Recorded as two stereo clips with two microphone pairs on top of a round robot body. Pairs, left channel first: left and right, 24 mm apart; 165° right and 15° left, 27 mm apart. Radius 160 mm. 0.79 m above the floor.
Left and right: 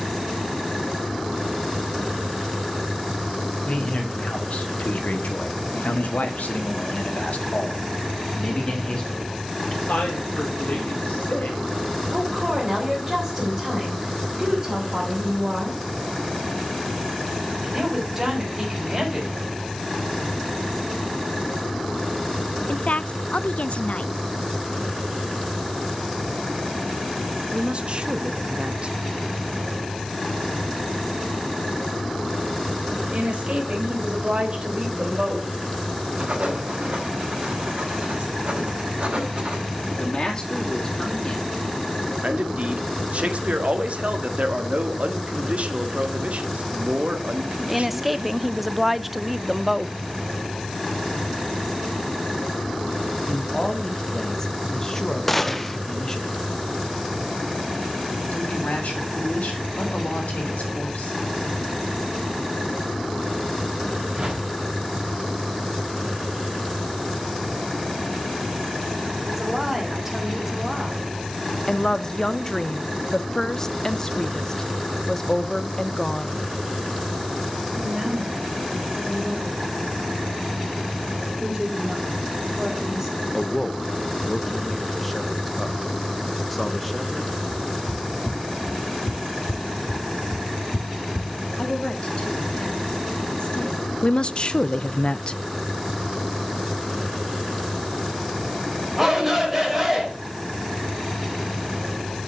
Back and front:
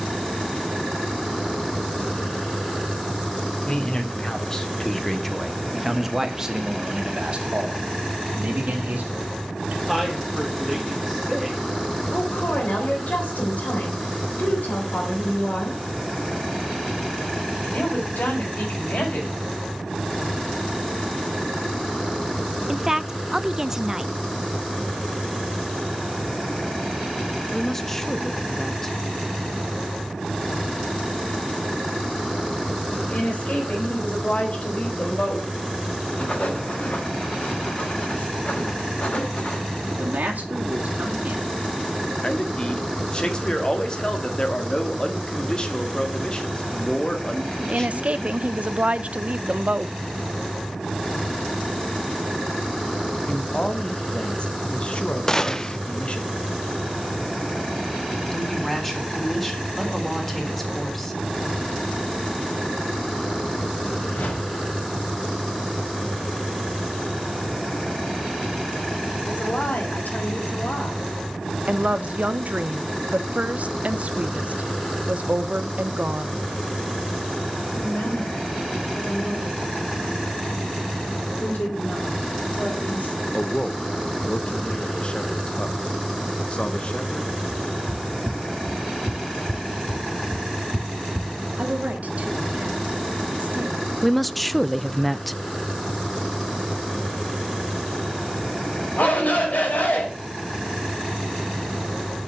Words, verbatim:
Lead him out to his great joy. He found his wife sitting alone in a vast hall, and they began hastily. I've heard the lady say. Oh, Coronel, you're just in time. Do tell Father who you are. It was done as he commanded. In fact, I'll begin tonight. We must surely get back. In escaping, he was obliged to leave them both. The master was coming in. And indeed, Shakespeare always held that there are no unconditional prohibitions, nor unconditional... In escaping, he was obliged to leave them both. In all these ways, he is sure of his mission. Don't be rash or foolish. Let the law take its course. It's a lie. I tell you, it's a lie. And love's young dream, the first and sweetest, was over and gone. Remember, however, that we will go back to Cromwell. Who did not, or at least... A wolf lurking near the shepherd's hut saw the shepherd... I will write, too, and if I stay... We must surely have met.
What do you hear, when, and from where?
3.6 s a man speaking: 135° left, 2.5 m; by 9.8 s 30° left, 2.5 m
9.9 s a woman speaking: 110° left, 2.5 m
12.1 s a woman speaking: 150° right, 4.5 m
17.6 s a woman speaking: 165° right, 5.5 m
22.7 s a woman speaking: 95° left, 0.5 m
27.5 s a woman speaking: 95° right, 1.0 m
33.1 s a woman speaking: 130° right, 3.5 m
36.2 s writing: 125° right, 4 m
39.9 s a man speaking: 25° left, 2.5 m
42.2 s a man speaking: 110° right, 1.9 m
47.7 s a woman speaking: 15° right, 0.7 m
53.3 s a man speaking: 165° left, 1.6 m
55.3 s a gunshot: 175° right, 1.0 m
58.3 s a woman speaking: 115° left, 4 m
64.1 s a whoosh: 145° right, 4 m
69.3 s a woman speaking: 165° right, 3 m
71.7 s a woman speaking: 15° left, 0.8 m
77.8 s a woman speaking: 160° right, 5.5 m
83.3 s a man speaking: 170° right, 1.1 m
87.5 s footsteps: 85° left, 2.0 m; by 91.3 s 50° right, 0.8 m
91.6 s a woman speaking: 45° left, 2 m
94.0 s a woman speaking: 125° left, 0.7 m
99.0 s a shout: 160° right, 4.5 m